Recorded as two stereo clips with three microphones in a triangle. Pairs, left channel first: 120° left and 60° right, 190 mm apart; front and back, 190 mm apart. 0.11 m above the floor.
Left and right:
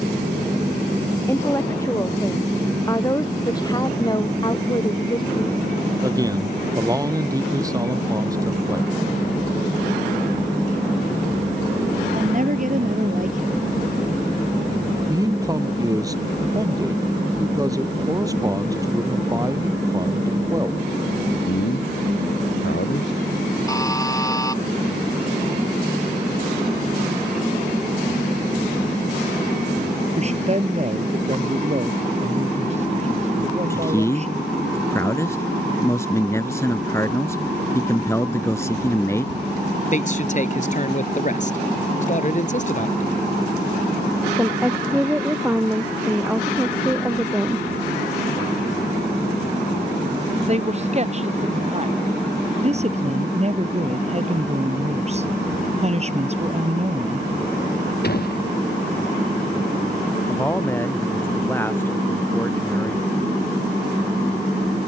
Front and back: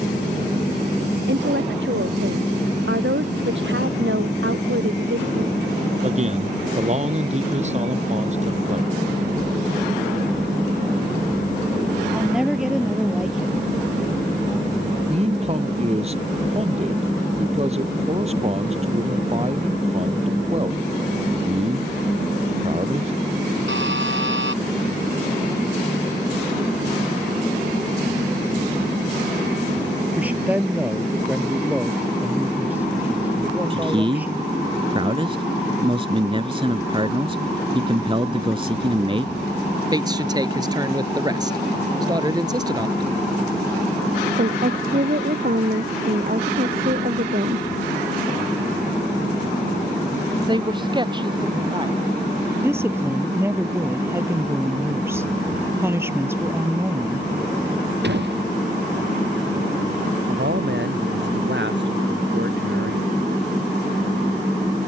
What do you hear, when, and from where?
1.3 s a woman speaking: 165° right; by 5.6 s 175° right
6.0 s a man speaking: 130° right
12.1 s a woman speaking: 95° right
15.1 s a man speaking: 130° right
21.2 s a man speaking: 125° left
23.7 s a buzzer: 165° right
30.1 s a man speaking: 100° right
33.7 s a man speaking: straight behind
39.9 s a man speaking: 120° left
44.4 s a woman speaking: 140° right
50.5 s a man speaking: 115° right
52.6 s a woman speaking: 105° right
58.0 s a door slam: 155° left
60.3 s a man speaking: 160° right